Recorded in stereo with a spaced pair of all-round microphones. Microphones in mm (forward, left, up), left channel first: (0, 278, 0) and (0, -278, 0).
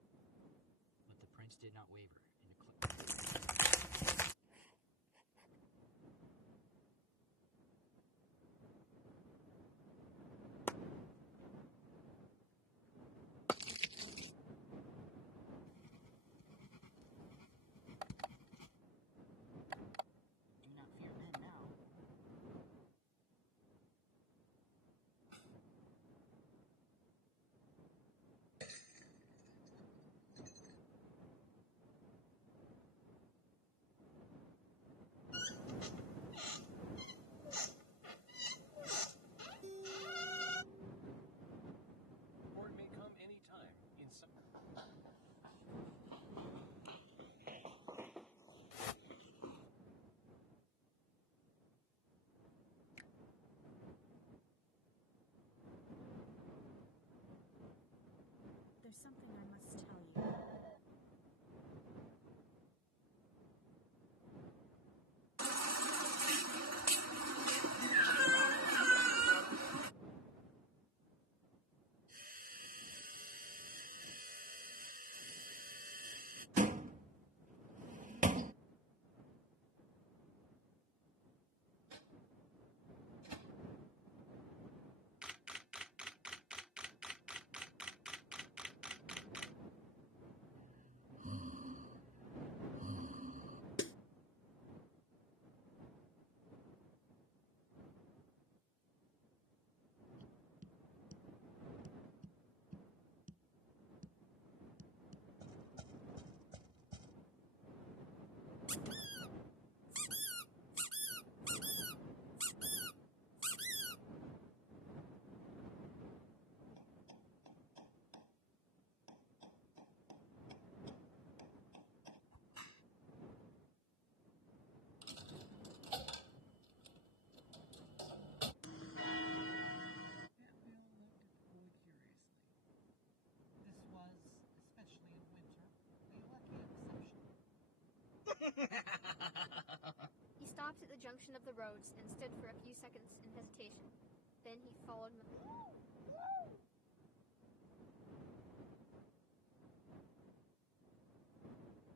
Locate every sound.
1.1 s a man speaking: 40° right (ahead or behind)
2.8 s tearing paper: 5° left (ahead or behind)
4.4 s writing: 5° right (ahead or behind)
10.7 s chopping: 5° left (ahead or behind)
13.5 s crumpling: 10° right (ahead or behind)
15.7 s writing: 35° left (ahead or behind)
18.0 s an alarm clock: 70° right (ahead or behind)
20.5 s a man speaking: 45° right (ahead or behind)
25.3 s a snare drum: 60° right (ahead or behind)
28.6 s breaking glass: 85° right
35.3 s a squeak: 65° left (ahead or behind)
39.6 s a guitar: 10° right (ahead or behind)
42.5 s a man speaking: 70° right (ahead or behind)
44.4 s running footsteps: 55° right (ahead or behind); by 49.7 s 30° left (ahead or behind)
48.7 s a whoosh: 75° left (ahead or behind)
53.0 s a finger snap: 50° left (ahead or behind)
58.8 s a woman speaking: 20° left (ahead or behind)
60.1 s an explosion: 80° right
65.4 s a baby crying: 25° right (ahead or behind)
72.1 s hammering: 15° right (ahead or behind)
76.6 s a door slam: 15° right (ahead or behind)
81.9 s a microwave: 50° right (ahead or behind)
85.2 s a camera shutter: centre (ahead or behind)
90.5 s breathing: 15° right (ahead or behind)
93.8 s a snare drum: 20° left (ahead or behind)
100.2 s tapping: 15° right (ahead or behind)
105.4 s knocking: 75° right (ahead or behind)
108.7 s a squeak: 25° right (ahead or behind)
116.8 s a thud: 45° right (ahead or behind)
122.3 s a crack: 30° right (ahead or behind)
125.0 s a dropped coin: 60° right (ahead or behind)
128.6 s a bell: 20° left (ahead or behind)
130.4 s a woman speaking: 20° right (ahead or behind)
133.6 s a man speaking: 45° right (ahead or behind)
138.3 s laughter: 80° left
140.4 s a woman speaking: 5° left (ahead or behind)
145.3 s a bird: 45° left (ahead or behind)